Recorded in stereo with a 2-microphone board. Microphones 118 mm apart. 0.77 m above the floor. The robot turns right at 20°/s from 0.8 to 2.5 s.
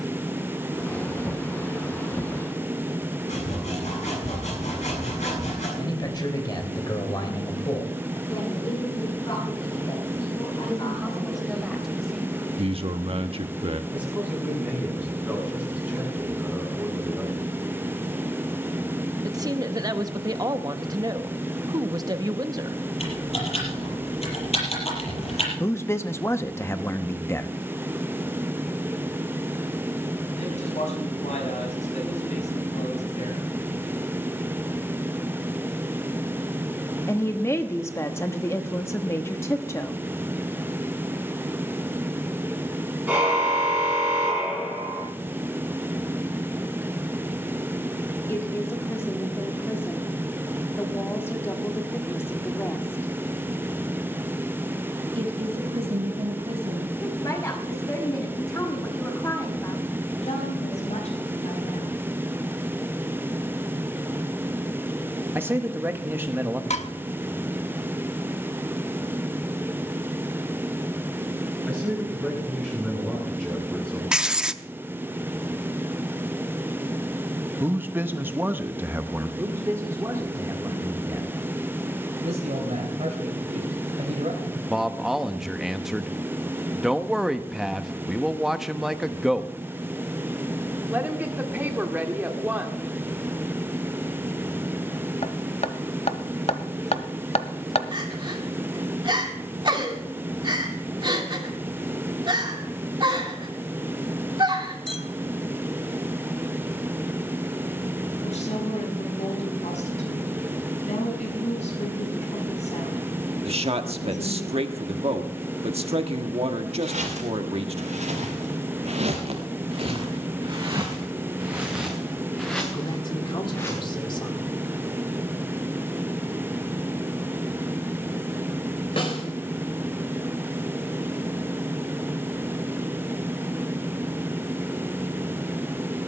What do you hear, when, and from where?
3.3 s sawing: 80° left, 8 m
5.8 s a man speaking: 40° left (ahead or behind), 3 m
8.3 s a woman speaking: 35° left (ahead or behind), 9.5 m
10.6 s a woman speaking: centre (ahead or behind), 4 m
12.6 s a man speaking: 55° right (ahead or behind), 0.8 m
13.9 s a man speaking: 10° right (ahead or behind), 6 m
19.2 s a woman speaking: 35° right (ahead or behind), 1.0 m
23.0 s typing on a keyboard: 60° left (ahead or behind), 6 m
25.6 s a man speaking: 20° left (ahead or behind), 0.7 m
30.4 s a man speaking: 80° left, 6 m
37.1 s a woman speaking: 25° left (ahead or behind), 1.2 m
43.1 s a car horn: 10° right (ahead or behind), 9 m
48.3 s a woman speaking: 20° left (ahead or behind), 2.0 m
55.1 s a woman speaking: 50° right (ahead or behind), 5 m
57.0 s a woman speaking: 30° left (ahead or behind), 5.5 m
60.2 s a woman speaking: 70° left (ahead or behind), 5.5 m
65.3 s a man speaking: 20° right (ahead or behind), 1.2 m
66.7 s dishes clattering: 70° left (ahead or behind), 1.0 m
71.7 s a man speaking: centre (ahead or behind), 8.5 m
74.1 s writing: 5° right (ahead or behind), 0.6 m
77.6 s a man speaking: 20° right (ahead or behind), 0.8 m
79.4 s a man speaking: 25° right (ahead or behind), 1.7 m
82.2 s a man speaking: 80° right, 3 m
84.7 s a man speaking: 5° right (ahead or behind), 0.8 m
90.9 s a woman speaking: 15° right (ahead or behind), 2 m
95.2 s hammering: 70° left (ahead or behind), 1.1 m
97.9 s crying: 40° right (ahead or behind), 2.5 m
104.9 s a clink: 55° left (ahead or behind), 1.3 m
108.2 s a woman speaking: 75° left (ahead or behind), 5.5 m
113.5 s a man speaking: 60° right (ahead or behind), 1.3 m
116.8 s footsteps: 85° right, 7 m; by 123.7 s 20° left (ahead or behind), 6 m
122.7 s a man speaking: 40° left (ahead or behind), 2.5 m
129.0 s a snare drum: 50° left (ahead or behind), 4 m